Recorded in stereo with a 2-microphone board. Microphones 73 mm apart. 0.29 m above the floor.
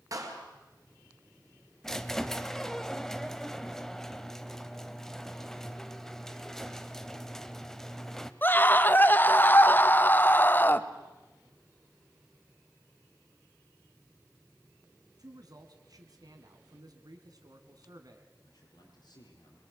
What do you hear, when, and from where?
0.1 s a clap: 50° right (ahead or behind), 3.5 m
1.8 s a squeak: 5° left (ahead or behind), 0.9 m
8.4 s a scream: 30° left (ahead or behind), 1.0 m
15.2 s a man speaking: 60° right (ahead or behind), 2.5 m
18.4 s a man speaking: 70° left (ahead or behind), 6.5 m